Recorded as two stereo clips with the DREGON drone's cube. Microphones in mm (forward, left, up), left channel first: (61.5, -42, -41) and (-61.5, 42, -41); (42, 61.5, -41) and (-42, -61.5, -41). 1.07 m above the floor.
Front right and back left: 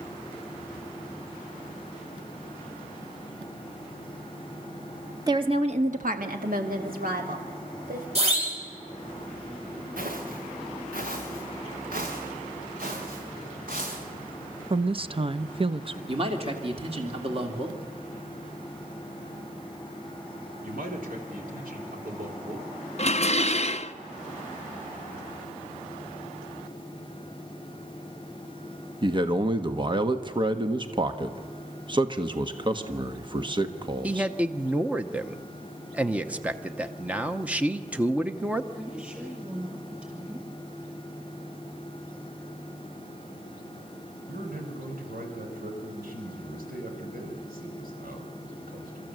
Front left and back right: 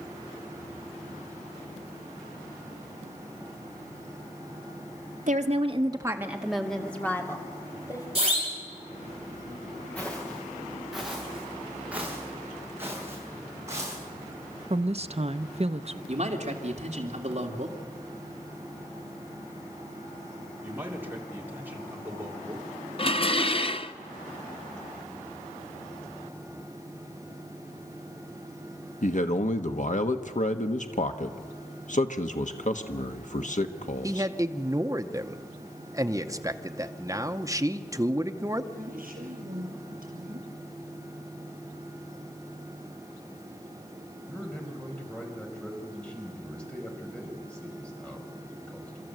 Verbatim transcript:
There was no one in the department at the moment of his arrival. From this time, Felix... You might attract the attention of the lone wolf. You might attract the attention of the lone wolf. He had only the violet thread in his pocket, such as was customary for sick calls. He had ignored them, and he expected that now she too would ignore them.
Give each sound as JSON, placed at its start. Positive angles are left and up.
{"t": 5.3, "sound": "a woman speaking", "azimuth_deg": -150, "distance_m": 1.6}
{"t": 8.2, "sound": "a siren", "azimuth_deg": -170, "distance_m": 6.0}
{"t": 10.0, "sound": "footsteps", "azimuth_deg": 135, "distance_m": 4.5}
{"t": 14.7, "sound": "a woman speaking", "azimuth_deg": -165, "distance_m": 0.6}
{"t": 16.1, "sound": "a man speaking", "azimuth_deg": -165, "distance_m": 2.5}
{"t": 20.6, "sound": "a man speaking", "azimuth_deg": 160, "distance_m": 3.5}
{"t": 23.0, "sound": "dishes clattering", "azimuth_deg": 5, "distance_m": 0.5}
{"t": 29.0, "sound": "a man speaking", "azimuth_deg": 90, "distance_m": 1.1}
{"t": 34.0, "sound": "a man speaking", "azimuth_deg": -145, "distance_m": 0.8}
{"t": 38.7, "sound": "a woman speaking", "azimuth_deg": -135, "distance_m": 6.0}
{"t": 44.3, "sound": "a man speaking", "azimuth_deg": 140, "distance_m": 4.5}